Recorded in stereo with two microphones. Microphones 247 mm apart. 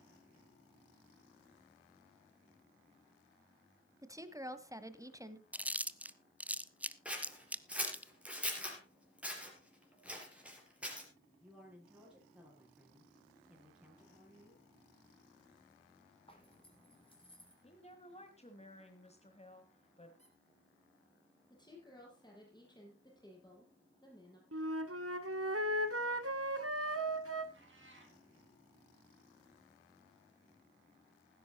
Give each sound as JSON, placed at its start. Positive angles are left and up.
{"t": 4.0, "sound": "a woman speaking", "side_deg": -15, "distance_m": 1.1}
{"t": 5.5, "sound": "chewing", "side_deg": -5, "distance_m": 0.6}
{"t": 7.0, "sound": "scissors", "side_deg": -5, "distance_m": 4.0}
{"t": 11.4, "sound": "a woman speaking", "side_deg": -5, "distance_m": 5.0}
{"t": 16.3, "sound": "a zipper", "side_deg": 20, "distance_m": 3.0}
{"t": 17.6, "sound": "a woman speaking", "side_deg": 25, "distance_m": 1.4}
{"t": 20.2, "sound": "a squeak", "side_deg": -70, "distance_m": 2.5}
{"t": 21.5, "sound": "a woman speaking", "side_deg": 15, "distance_m": 6.5}
{"t": 24.5, "sound": "a flute", "side_deg": -65, "distance_m": 1.0}
{"t": 27.5, "sound": "a cat meowing", "side_deg": -50, "distance_m": 3.5}